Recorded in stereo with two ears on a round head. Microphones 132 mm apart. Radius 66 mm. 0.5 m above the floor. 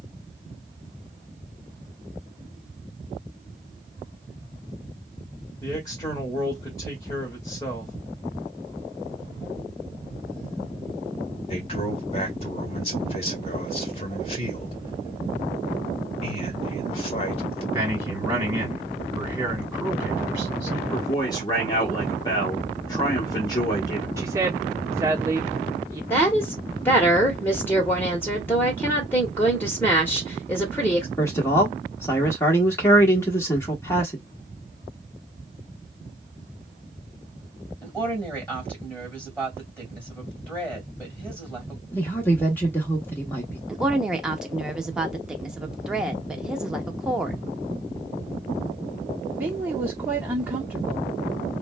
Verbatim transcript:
The external world could take care of itself. They drove back the Romans and Visigoths from the field, and in the fight, Fanny came running in, her hair in cruelty piercings. Her voice rang out like a bell. Triumph and joy gave it. She said, sadly, "That is better," Miss Dearborn answered, "though I cannot think going to smash is a pretty ex-" First of all, Cyrus Harding was carried into the central passage. An ordinary optic nerve is about the thickness of a thread, but his is like a... They hardly ventured to hope that he might be... An ordinary optic nerve is about the thickness of a thread, but his is like a cord. Bingley was quite uncomfortable.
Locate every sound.
5.6 s a man speaking: 25° left (ahead or behind), 1.5 m
11.5 s a man speaking: 40° left (ahead or behind), 1.5 m
17.7 s a man speaking: 10° right (ahead or behind), 1.6 m
20.9 s a man speaking: 25° left (ahead or behind), 1.1 m
24.2 s a woman speaking: 20° right (ahead or behind), 1.2 m
26.1 s a woman speaking: 15° left (ahead or behind), 1.2 m
31.2 s a man speaking: 20° left (ahead or behind), 1.3 m
37.8 s a woman speaking: 10° left (ahead or behind), 2 m
41.9 s a woman speaking: 15° left (ahead or behind), 0.9 m
43.7 s a woman speaking: 5° right (ahead or behind), 0.7 m
49.4 s a woman speaking: 10° right (ahead or behind), 1.1 m